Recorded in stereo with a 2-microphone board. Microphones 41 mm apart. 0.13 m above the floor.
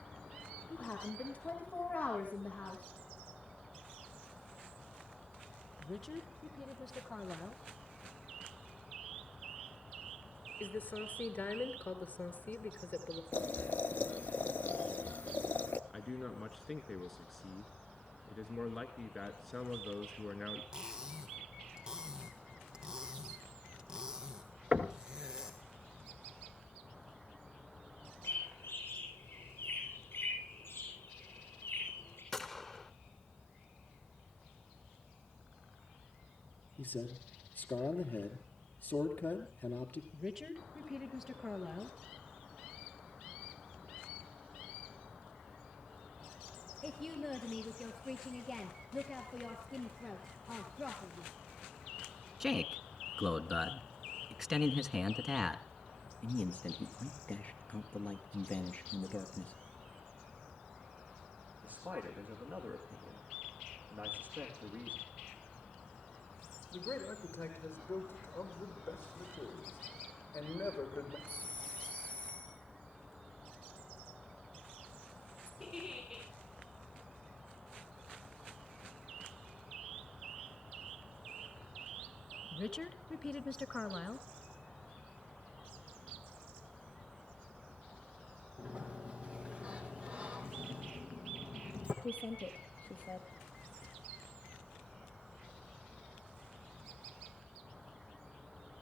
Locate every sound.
0.7 s a woman speaking: 45° left (ahead or behind), 6 m
5.8 s a woman speaking: 10° left (ahead or behind), 4 m
10.6 s a woman speaking: 50° left (ahead or behind), 2.5 m
13.3 s boiling: 55° left (ahead or behind), 0.7 m
15.9 s a man speaking: 10° left (ahead or behind), 1.5 m
20.7 s cutlery clinking: 20° right (ahead or behind), 3 m
24.7 s knocking: 30° right (ahead or behind), 1.5 m
28.2 s a bird: 75° left (ahead or behind), 8 m
32.3 s a gunshot: 10° left (ahead or behind), 1.3 m
36.8 s a man speaking: 55° left (ahead or behind), 3 m
40.1 s a woman speaking: 15° right (ahead or behind), 3 m
46.8 s a woman speaking: 10° left (ahead or behind), 2 m
52.4 s a man speaking: 10° right (ahead or behind), 1.1 m
56.2 s a man speaking: 40° left (ahead or behind), 2 m
61.6 s a man speaking: 45° right (ahead or behind), 6.5 m
66.7 s a man speaking: 75° left (ahead or behind), 6.5 m
71.3 s a doorbell: 55° left (ahead or behind), 5 m
75.6 s a giggle: 15° right (ahead or behind), 8.5 m
82.5 s a woman speaking: 15° left (ahead or behind), 1.3 m
88.6 s a sliding door: 30° right (ahead or behind), 3 m
92.0 s a woman speaking: 50° left (ahead or behind), 3.5 m